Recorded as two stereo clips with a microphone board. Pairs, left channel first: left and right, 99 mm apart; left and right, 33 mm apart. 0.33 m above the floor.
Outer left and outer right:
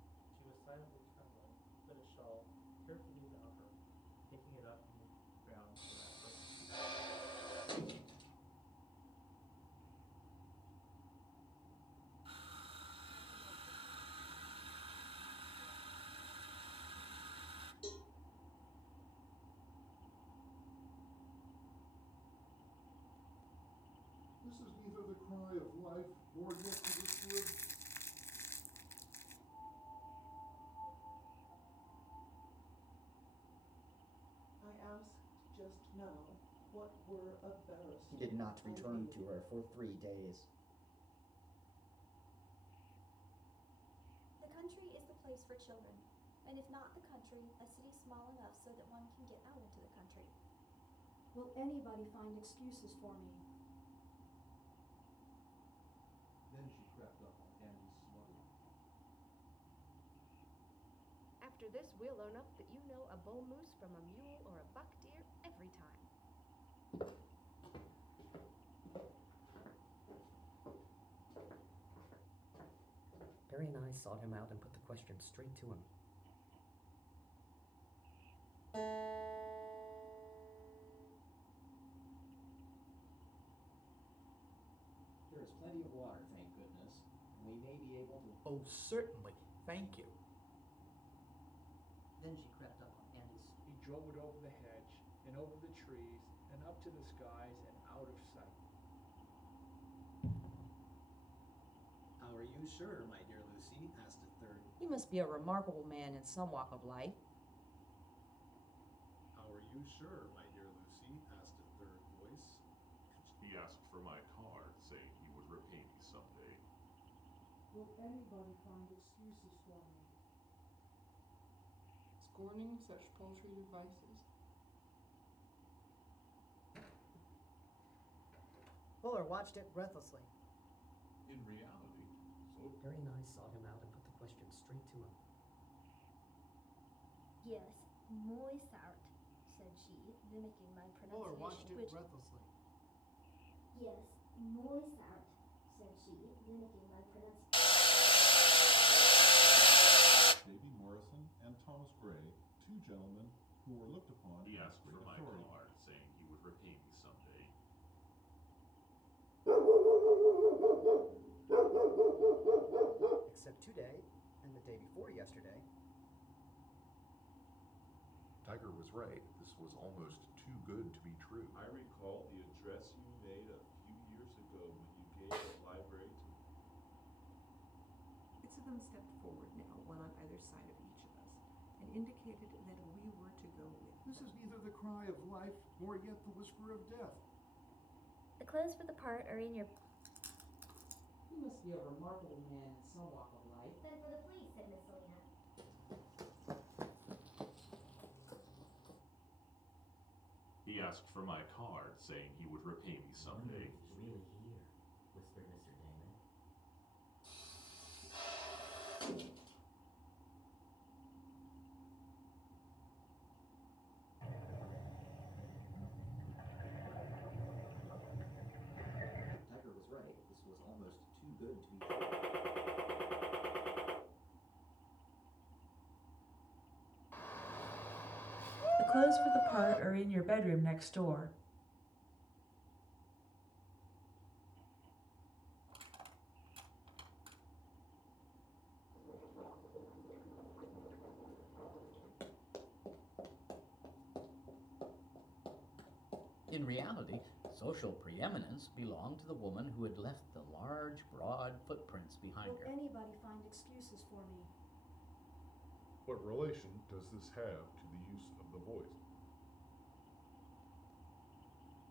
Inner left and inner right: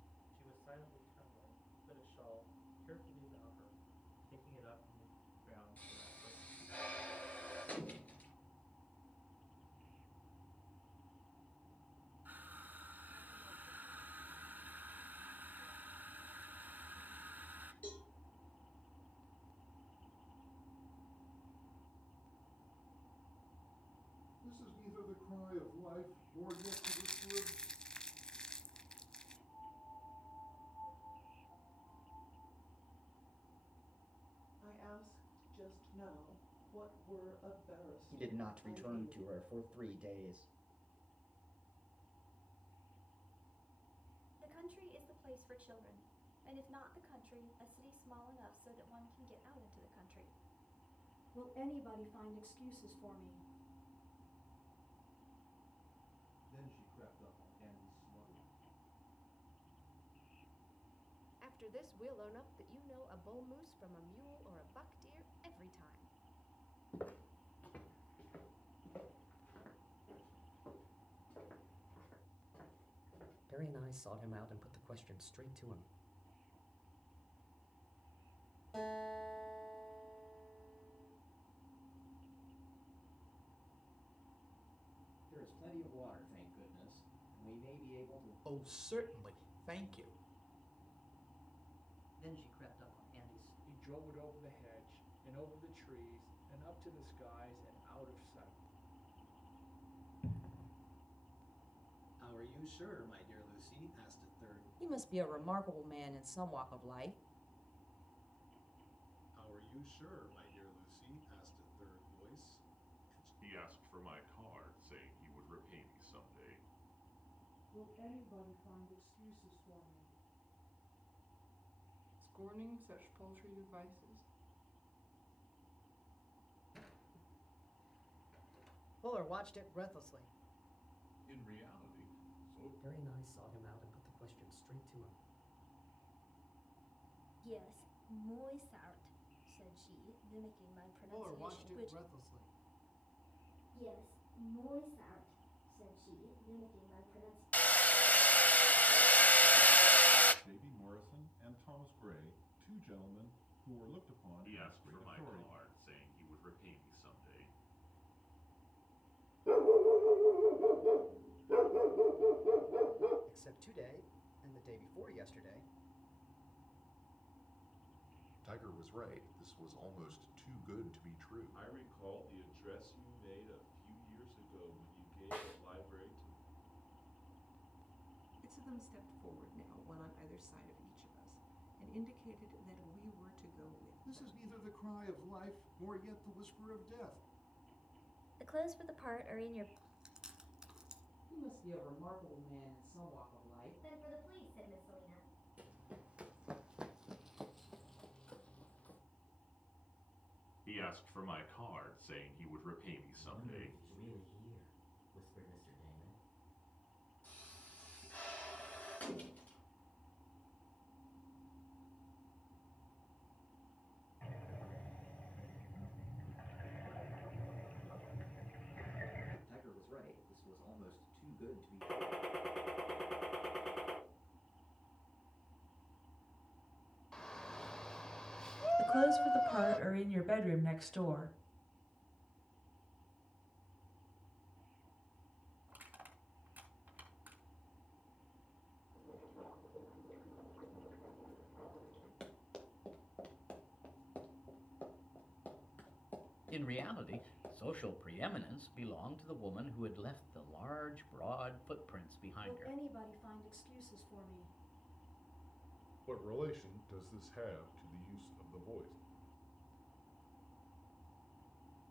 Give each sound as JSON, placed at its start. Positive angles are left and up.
{"t": 0.3, "sound": "a man speaking", "side_deg": 65, "distance_m": 5.0}
{"t": 5.8, "sound": "a pop", "side_deg": 50, "distance_m": 3.0}
{"t": 12.2, "sound": "crushing", "side_deg": -75, "distance_m": 0.7}
{"t": 17.8, "sound": "a cowbell", "side_deg": 60, "distance_m": 5.0}
{"t": 24.4, "sound": "a man speaking", "side_deg": 50, "distance_m": 7.0}
{"t": 26.5, "sound": "crumpling", "side_deg": 25, "distance_m": 0.6}
{"t": 29.5, "sound": "a piano", "side_deg": 40, "distance_m": 8.0}
{"t": 34.6, "sound": "a woman speaking", "side_deg": 30, "distance_m": 6.5}
{"t": 38.1, "sound": "a man speaking", "side_deg": -40, "distance_m": 1.1}
{"t": 44.4, "sound": "a woman speaking", "side_deg": -45, "distance_m": 2.5}
{"t": 51.3, "sound": "a woman speaking", "side_deg": 45, "distance_m": 6.5}
{"t": 56.5, "sound": "a man speaking", "side_deg": 20, "distance_m": 7.5}
{"t": 61.4, "sound": "a woman speaking", "side_deg": -10, "distance_m": 0.9}
{"t": 66.9, "sound": "footsteps", "side_deg": 55, "distance_m": 0.9}
{"t": 73.5, "sound": "a man speaking", "side_deg": -20, "distance_m": 1.2}
{"t": 78.7, "sound": "a guitar", "side_deg": 15, "distance_m": 5.5}
{"t": 85.3, "sound": "a man speaking", "side_deg": 45, "distance_m": 5.0}
{"t": 88.5, "sound": "a woman speaking", "side_deg": -20, "distance_m": 1.4}
{"t": 92.2, "sound": "a man speaking", "side_deg": 40, "distance_m": 3.0}
{"t": 93.7, "sound": "a man speaking", "side_deg": 10, "distance_m": 4.0}
{"t": 100.2, "sound": "a cupboard door", "side_deg": 60, "distance_m": 0.7}
{"t": 102.2, "sound": "a man speaking", "side_deg": 25, "distance_m": 5.0}
{"t": 104.8, "sound": "a woman speaking", "side_deg": -10, "distance_m": 1.0}
{"t": 109.3, "sound": "a man speaking", "side_deg": 20, "distance_m": 3.5}
{"t": 113.4, "sound": "a man speaking", "side_deg": -45, "distance_m": 2.5}
{"t": 117.7, "sound": "a woman speaking", "side_deg": 55, "distance_m": 4.5}
{"t": 122.2, "sound": "a woman speaking", "side_deg": -70, "distance_m": 3.0}
{"t": 126.7, "sound": "a sliding door", "side_deg": 5, "distance_m": 1.8}
{"t": 129.0, "sound": "a man speaking", "side_deg": 30, "distance_m": 0.9}
{"t": 131.3, "sound": "a man speaking", "side_deg": 45, "distance_m": 6.5}
{"t": 132.8, "sound": "a man speaking", "side_deg": 5, "distance_m": 4.5}
{"t": 137.4, "sound": "a woman speaking", "side_deg": -15, "distance_m": 1.7}
{"t": 141.1, "sound": "a man speaking", "side_deg": 0, "distance_m": 3.0}
{"t": 143.7, "sound": "a woman speaking", "side_deg": 55, "distance_m": 6.5}
{"t": 147.5, "sound": "hammering", "side_deg": 60, "distance_m": 0.6}
{"t": 150.4, "sound": "a man speaking", "side_deg": -50, "distance_m": 2.5}
{"t": 154.4, "sound": "a man speaking", "side_deg": 60, "distance_m": 3.5}
{"t": 159.5, "sound": "a dog barking", "side_deg": -50, "distance_m": 1.9}
{"t": 163.3, "sound": "a man speaking", "side_deg": 25, "distance_m": 1.4}
{"t": 168.4, "sound": "a man speaking", "side_deg": -20, "distance_m": 2.0}
{"t": 171.5, "sound": "a man speaking", "side_deg": 30, "distance_m": 4.5}
{"t": 175.3, "sound": "a snare drum", "side_deg": 55, "distance_m": 7.5}
{"t": 178.4, "sound": "a woman speaking", "side_deg": -20, "distance_m": 3.0}
{"t": 184.1, "sound": "a man speaking", "side_deg": 15, "distance_m": 2.0}
{"t": 188.4, "sound": "a woman speaking", "side_deg": -15, "distance_m": 1.0}
{"t": 189.8, "sound": "chewing", "side_deg": -20, "distance_m": 1.3}
{"t": 191.3, "sound": "a woman speaking", "side_deg": 40, "distance_m": 4.5}
{"t": 193.8, "sound": "a woman speaking", "side_deg": 35, "distance_m": 4.0}
{"t": 195.6, "sound": "running footsteps", "side_deg": -45, "distance_m": 1.7}
{"t": 200.7, "sound": "a man speaking", "side_deg": 50, "distance_m": 3.0}
{"t": 203.1, "sound": "a man speaking", "side_deg": 15, "distance_m": 5.5}
{"t": 207.2, "sound": "a pop", "side_deg": 55, "distance_m": 4.5}
{"t": 214.2, "sound": "breathing", "side_deg": 55, "distance_m": 2.5}
{"t": 219.5, "sound": "a man speaking", "side_deg": 45, "distance_m": 5.0}
{"t": 221.8, "sound": "a gunshot", "side_deg": 10, "distance_m": 3.5}
{"t": 227.1, "sound": "a shout", "side_deg": 20, "distance_m": 1.0}
{"t": 228.8, "sound": "a woman speaking", "side_deg": 5, "distance_m": 1.8}
{"t": 235.7, "sound": "crushing", "side_deg": -70, "distance_m": 3.5}
{"t": 238.9, "sound": "boiling", "side_deg": 45, "distance_m": 8.5}
{"t": 242.2, "sound": "running footsteps", "side_deg": 25, "distance_m": 3.0}
{"t": 246.5, "sound": "a man speaking", "side_deg": 45, "distance_m": 1.2}
{"t": 252.4, "sound": "a woman speaking", "side_deg": 30, "distance_m": 5.5}
{"t": 256.1, "sound": "a man speaking", "side_deg": 5, "distance_m": 1.1}